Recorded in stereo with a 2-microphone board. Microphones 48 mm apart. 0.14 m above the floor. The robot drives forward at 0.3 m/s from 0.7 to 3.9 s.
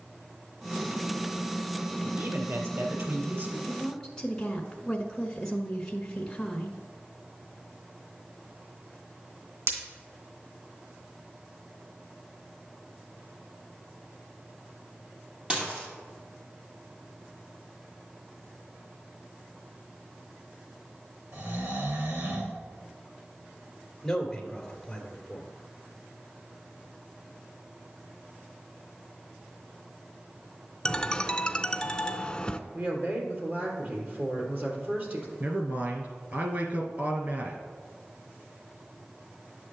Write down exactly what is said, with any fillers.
Even against that between these two. He walked to the gap, where the cliff is only a few feet high. No, Bancroft replied the reporter. We obeyed with alacrity, for it was our first... Never mind. I wake up automatic.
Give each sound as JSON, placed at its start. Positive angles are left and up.
{"t": 2.0, "sound": "a man speaking", "side_deg": -65, "distance_m": 3.0}
{"t": 3.7, "sound": "a woman speaking", "side_deg": 10, "distance_m": 1.2}
{"t": 9.7, "sound": "breaking glass", "side_deg": -75, "distance_m": 2.5}
{"t": 15.5, "sound": "dishes clattering", "side_deg": -20, "distance_m": 2.5}
{"t": 21.3, "sound": "snoring", "side_deg": -60, "distance_m": 3.0}
{"t": 24.0, "sound": "a man speaking", "side_deg": 5, "distance_m": 2.5}
{"t": 30.9, "sound": "a ringtone", "side_deg": 20, "distance_m": 0.5}
{"t": 32.7, "sound": "a woman speaking", "side_deg": -45, "distance_m": 3.0}
{"t": 35.4, "sound": "a man speaking", "side_deg": -40, "distance_m": 2.0}